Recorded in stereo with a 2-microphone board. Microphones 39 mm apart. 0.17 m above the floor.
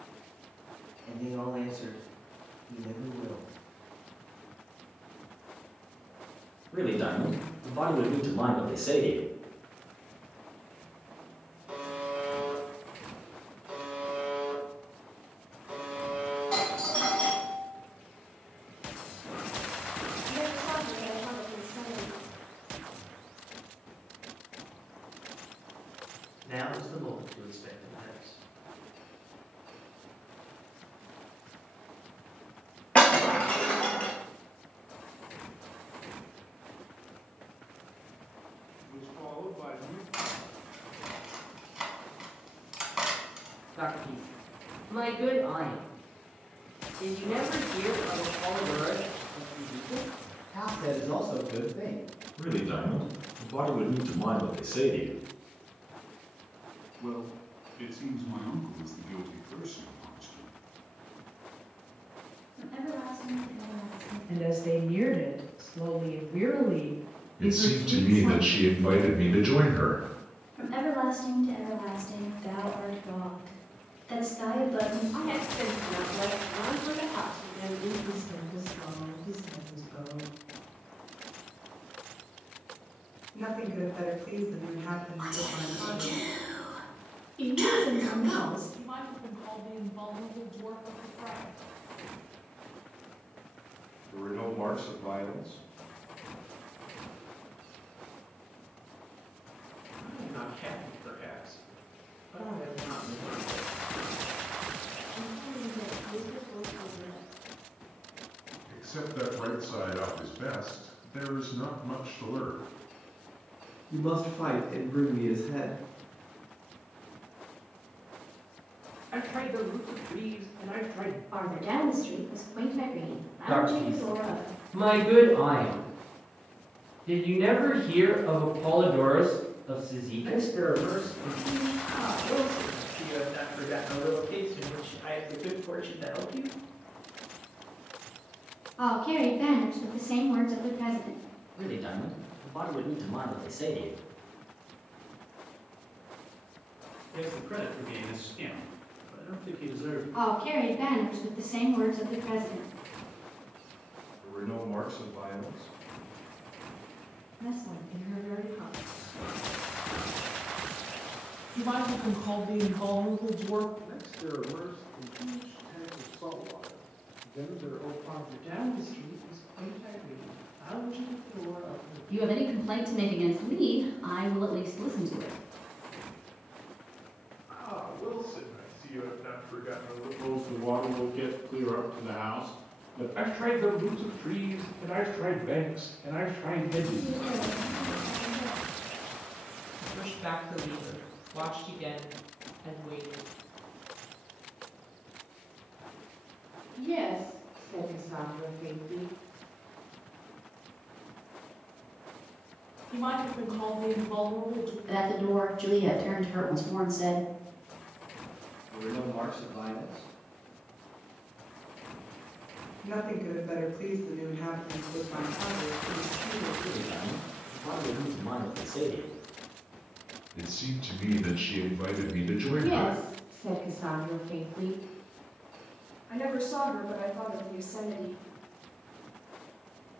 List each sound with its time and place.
1.1 s a man speaking: 45° right (ahead or behind), 1.9 m
6.7 s a man speaking: 5° left (ahead or behind), 1.6 m
11.7 s a buzzer: 35° right (ahead or behind), 0.9 m
16.5 s a doorbell: 15° left (ahead or behind), 1.7 m
20.3 s a woman speaking: 40° right (ahead or behind), 1.5 m
26.4 s a man speaking: 35° right (ahead or behind), 1.5 m
33.0 s breaking glass: 35° left (ahead or behind), 1.2 m
38.8 s a man speaking: 20° left (ahead or behind), 1.0 m
40.1 s cutlery clinking: 15° right (ahead or behind), 0.7 m
43.8 s a man speaking: 20° right (ahead or behind), 1.3 m
50.5 s a man speaking: 25° left (ahead or behind), 1.4 m
52.4 s a man speaking: 25° left (ahead or behind), 1.6 m
57.0 s a man speaking: 5° left (ahead or behind), 1.0 m
62.6 s a woman speaking: 25° right (ahead or behind), 1.4 m
64.3 s a woman speaking: 15° right (ahead or behind), 1.0 m
67.4 s a man speaking: 20° right (ahead or behind), 1.5 m
70.6 s a woman speaking: 20° left (ahead or behind), 1.6 m
75.1 s a woman speaking: 10° left (ahead or behind), 1.1 m
78.0 s a woman speaking: 10° left (ahead or behind), 2.0 m
83.3 s a woman speaking: 15° right (ahead or behind), 1.4 m
85.2 s whispering: 15° right (ahead or behind), 1.5 m
87.4 s a woman speaking: 20° left (ahead or behind), 1.4 m
88.8 s a woman speaking: centre (ahead or behind), 1.0 m
94.1 s a man speaking: 20° left (ahead or behind), 1.5 m
100.0 s a woman speaking: centre (ahead or behind), 2.0 m
105.1 s a woman speaking: 30° left (ahead or behind), 1.5 m
108.7 s a man speaking: 25° left (ahead or behind), 1.4 m
113.9 s a man speaking: 25° left (ahead or behind), 1.5 m
119.1 s a man speaking: 55° right (ahead or behind), 1.9 m
121.3 s a woman speaking: 40° right (ahead or behind), 1.8 m
123.5 s a man speaking: 15° right (ahead or behind), 1.5 m
130.2 s a man speaking: 5° left (ahead or behind), 1.4 m
131.8 s a man speaking: 45° left (ahead or behind), 2.0 m
138.8 s a woman speaking: 20° left (ahead or behind), 1.8 m
141.6 s a man speaking: 5° left (ahead or behind), 1.0 m
147.1 s a man speaking: 35° right (ahead or behind), 1.9 m
150.1 s a woman speaking: 30° left (ahead or behind), 1.4 m
154.2 s a man speaking: 10° right (ahead or behind), 1.4 m
157.4 s a woman speaking: 45° right (ahead or behind), 1.3 m
158.8 s whispering: 30° right (ahead or behind), 1.8 m
161.6 s a woman speaking: 30° right (ahead or behind), 1.1 m
163.8 s a man speaking: 30° left (ahead or behind), 1.9 m
168.1 s a woman speaking: 40° right (ahead or behind), 1.9 m
172.1 s a woman speaking: 25° right (ahead or behind), 1.3 m
177.5 s a man speaking: 35° left (ahead or behind), 1.2 m
180.2 s a man speaking: 15° right (ahead or behind), 1.0 m
183.2 s a man speaking: 30° right (ahead or behind), 1.5 m
187.0 s a woman speaking: 35° left (ahead or behind), 1.5 m
189.8 s a woman speaking: 15° right (ahead or behind), 1.8 m
196.8 s a woman speaking: 35° right (ahead or behind), 1.8 m
202.9 s a woman speaking: 25° left (ahead or behind), 1.3 m
204.9 s a woman speaking: centre (ahead or behind), 1.3 m
208.7 s a man speaking: 30° left (ahead or behind), 1.3 m
212.8 s a woman speaking: 25° left (ahead or behind), 1.1 m
216.6 s a man speaking: 5° right (ahead or behind), 1.1 m
220.3 s a man speaking: 30° right (ahead or behind), 1.8 m
222.5 s a woman speaking: 45° right (ahead or behind), 1.7 m
226.1 s a woman speaking: 25° left (ahead or behind), 1.1 m